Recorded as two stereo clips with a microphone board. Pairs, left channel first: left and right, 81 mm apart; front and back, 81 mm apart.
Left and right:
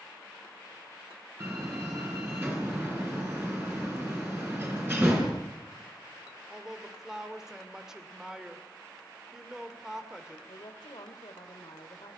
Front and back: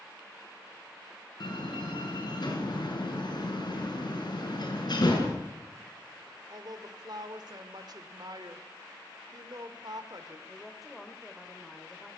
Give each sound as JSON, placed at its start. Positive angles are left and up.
{"t": 1.4, "sound": "a door slam", "azimuth_deg": -30, "distance_m": 6.0}
{"t": 6.5, "sound": "a woman speaking", "azimuth_deg": -170, "distance_m": 2.0}
{"t": 10.5, "sound": "a woman speaking", "azimuth_deg": 90, "distance_m": 1.8}